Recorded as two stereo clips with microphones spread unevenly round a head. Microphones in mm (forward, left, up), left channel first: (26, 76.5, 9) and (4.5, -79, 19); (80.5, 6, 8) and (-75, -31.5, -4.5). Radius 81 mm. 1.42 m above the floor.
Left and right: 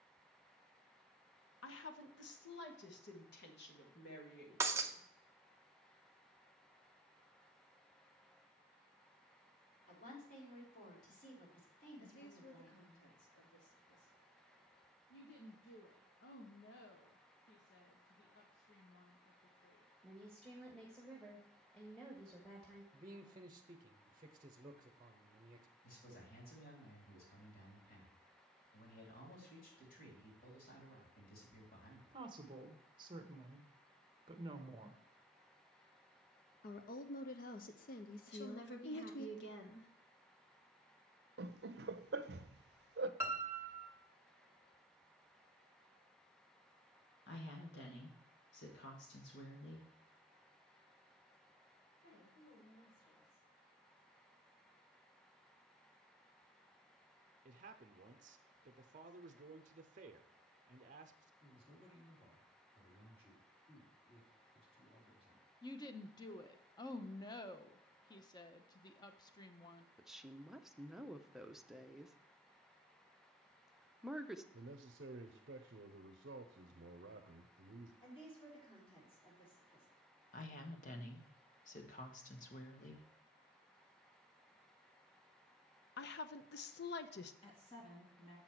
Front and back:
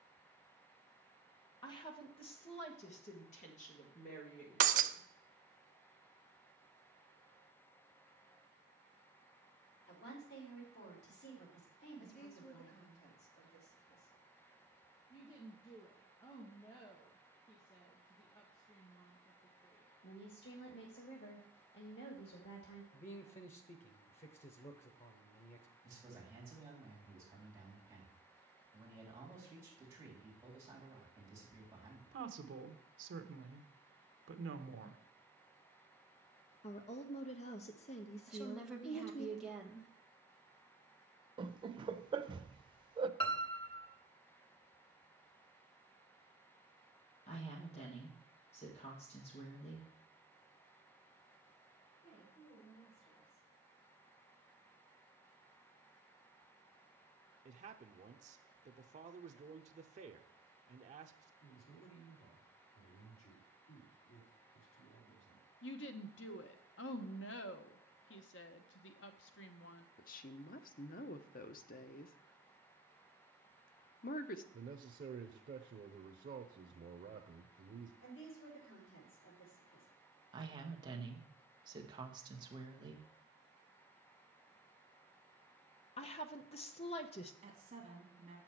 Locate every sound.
1.6 s a woman speaking: 80° left, 1.0 m; by 5.1 s 60° left, 2.5 m
4.6 s breaking glass: 160° right, 0.6 m
9.9 s a woman speaking: 45° left, 3.5 m
12.0 s a woman speaking: 65° left, 2.5 m
15.1 s a woman speaking: 85° left, 1.1 m
20.0 s a woman speaking: 5° right, 1.4 m
22.9 s a man speaking: 35° right, 0.8 m
25.8 s a man speaking: 120° left, 3.5 m
32.1 s a woman speaking: 160° right, 1.0 m
36.6 s a woman speaking: 65° left, 0.7 m
38.3 s a woman speaking: 105° left, 1.3 m
41.4 s laughter: 105° right, 0.6 m
43.2 s a piano: 35° right, 1.2 m
47.3 s a woman speaking: 70° left, 1.5 m
52.0 s a woman speaking: 65° left, 5.5 m
57.5 s a man speaking: 135° right, 0.6 m
61.4 s a man speaking: 25° left, 2.5 m
65.6 s a woman speaking: 15° left, 0.8 m
70.0 s a woman speaking: 10° right, 0.6 m
74.5 s a man speaking: 130° right, 0.7 m
78.0 s a woman speaking: 30° left, 3.5 m
80.3 s a woman speaking: 130° left, 1.2 m
86.0 s a woman speaking: 65° left, 0.6 m
87.4 s a woman speaking: 140° left, 2.5 m